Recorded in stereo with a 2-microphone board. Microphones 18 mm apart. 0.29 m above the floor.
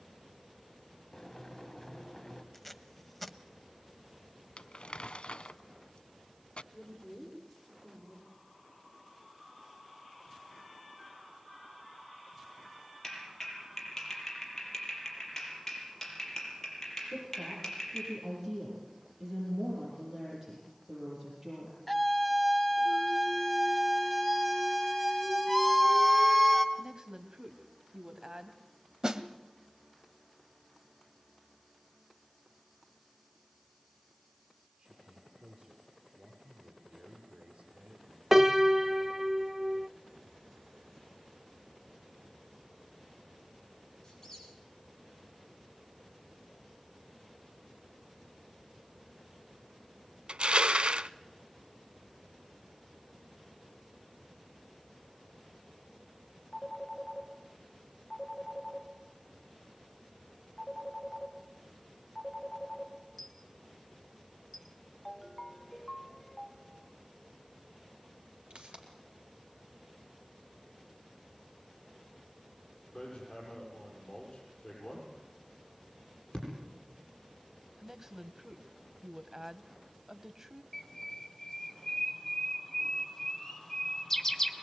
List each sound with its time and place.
1.1 s boiling: 15° left (ahead or behind), 1.7 m
2.5 s tape being pulled: 5° left (ahead or behind), 1.1 m
4.6 s crumpling: 75° left (ahead or behind), 0.6 m
6.7 s a woman speaking: 50° left (ahead or behind), 6 m
13.0 s a clap: 20° left (ahead or behind), 7 m
17.1 s a woman speaking: 20° right (ahead or behind), 9 m
21.9 s a scream: 5° left (ahead or behind), 1.8 m
26.8 s a woman speaking: 45° right (ahead or behind), 1.9 m
29.0 s a snare drum: 40° right (ahead or behind), 1.5 m
34.8 s a man speaking: 70° right (ahead or behind), 4.5 m
38.3 s a piano: 20° right (ahead or behind), 0.7 m
44.0 s a squeak: 25° left (ahead or behind), 9 m
50.3 s crushing: 70° right (ahead or behind), 0.6 m
56.5 s a phone ringing: 35° left (ahead or behind), 3 m
63.2 s a dropped coin: 5° left (ahead or behind), 0.8 m
65.0 s a ringtone: 15° left (ahead or behind), 1.6 m
68.5 s a pop: 70° right (ahead or behind), 4 m
73.0 s hammering: 45° left (ahead or behind), 8.5 m
77.8 s a woman speaking: 25° right (ahead or behind), 1.3 m
80.7 s a bird: 25° left (ahead or behind), 2.0 m